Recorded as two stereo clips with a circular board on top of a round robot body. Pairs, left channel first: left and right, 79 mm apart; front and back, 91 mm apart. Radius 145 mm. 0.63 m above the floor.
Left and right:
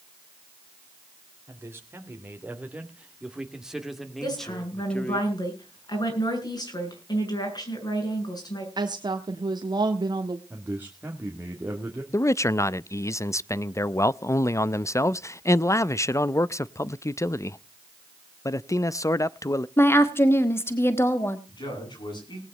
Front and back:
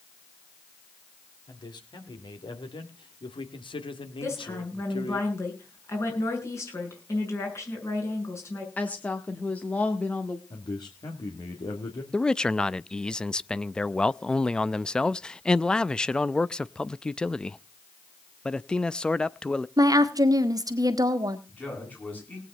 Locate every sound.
1.5 s a man speaking: 35° right, 3 m; by 5.2 s 20° left, 2.5 m
4.2 s a woman speaking: 60° left, 8 m
8.8 s a woman speaking: 70° right, 1.4 m
10.5 s a man speaking: 30° right, 2.5 m
12.1 s a man speaking: 75° left, 0.6 m
18.4 s a man speaking: 75° left, 0.6 m
19.8 s a woman speaking: 145° left, 1.6 m
21.5 s a man speaking: 70° left, 9 m